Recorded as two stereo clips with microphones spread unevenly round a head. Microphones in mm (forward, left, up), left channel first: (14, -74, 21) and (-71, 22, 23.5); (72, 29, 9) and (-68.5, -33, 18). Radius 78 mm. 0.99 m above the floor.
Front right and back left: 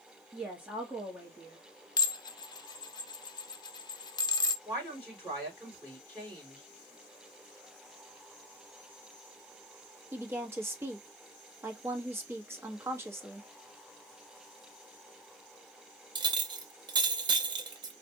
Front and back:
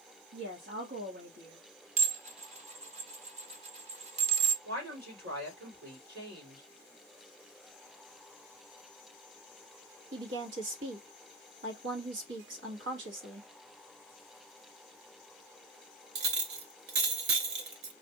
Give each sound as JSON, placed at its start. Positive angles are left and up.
{"t": 0.3, "sound": "a woman speaking", "azimuth_deg": -150, "distance_m": 1.4}
{"t": 2.0, "sound": "dishes clattering", "azimuth_deg": -105, "distance_m": 0.7}
{"t": 4.7, "sound": "a woman speaking", "azimuth_deg": -130, "distance_m": 3.5}
{"t": 10.1, "sound": "a woman speaking", "azimuth_deg": -155, "distance_m": 1.4}
{"t": 16.1, "sound": "a clink", "azimuth_deg": -175, "distance_m": 0.8}